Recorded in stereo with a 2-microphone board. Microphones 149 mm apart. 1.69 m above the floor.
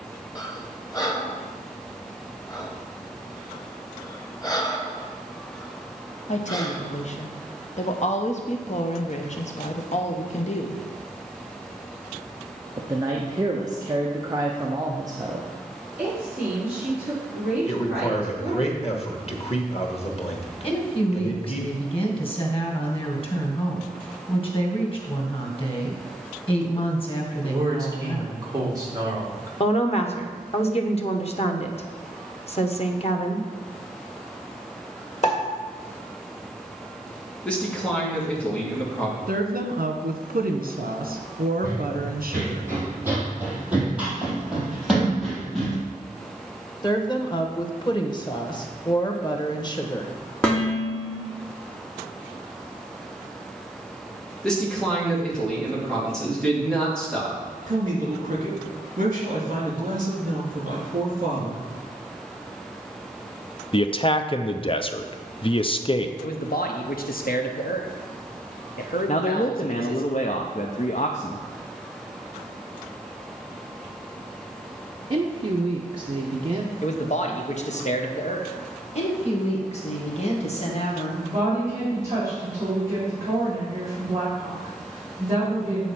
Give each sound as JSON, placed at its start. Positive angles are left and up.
{"t": 0.3, "sound": "breathing", "side_deg": 25, "distance_m": 1.0}
{"t": 6.3, "sound": "a woman speaking", "side_deg": 50, "distance_m": 0.7}
{"t": 12.8, "sound": "a man speaking", "side_deg": -25, "distance_m": 0.7}
{"t": 16.0, "sound": "a woman speaking", "side_deg": -10, "distance_m": 4.0}
{"t": 17.6, "sound": "a man speaking", "side_deg": 45, "distance_m": 1.3}
{"t": 20.6, "sound": "a woman speaking", "side_deg": 35, "distance_m": 1.7}
{"t": 27.4, "sound": "a man speaking", "side_deg": -25, "distance_m": 2.0}
{"t": 29.6, "sound": "a woman speaking", "side_deg": 45, "distance_m": 0.9}
{"t": 35.2, "sound": "a pop", "side_deg": 50, "distance_m": 1.7}
{"t": 37.5, "sound": "a man speaking", "side_deg": 10, "distance_m": 2.0}
{"t": 39.3, "sound": "a woman speaking", "side_deg": -75, "distance_m": 1.1}
{"t": 41.6, "sound": "running footsteps", "side_deg": -25, "distance_m": 4.5}
{"t": 46.8, "sound": "a woman speaking", "side_deg": 30, "distance_m": 1.0}
{"t": 50.4, "sound": "dishes clattering", "side_deg": 5, "distance_m": 2.0}
{"t": 54.4, "sound": "a man speaking", "side_deg": 5, "distance_m": 2.5}
{"t": 57.7, "sound": "a man speaking", "side_deg": -55, "distance_m": 3.0}
{"t": 63.7, "sound": "a man speaking", "side_deg": 35, "distance_m": 0.5}
{"t": 66.2, "sound": "a man speaking", "side_deg": 80, "distance_m": 0.9}
{"t": 69.1, "sound": "a man speaking", "side_deg": 50, "distance_m": 0.6}
{"t": 75.1, "sound": "a woman speaking", "side_deg": -35, "distance_m": 0.7}
{"t": 76.8, "sound": "a man speaking", "side_deg": 50, "distance_m": 1.1}
{"t": 79.0, "sound": "a woman speaking", "side_deg": 45, "distance_m": 1.7}
{"t": 81.2, "sound": "a woman speaking", "side_deg": -25, "distance_m": 2.5}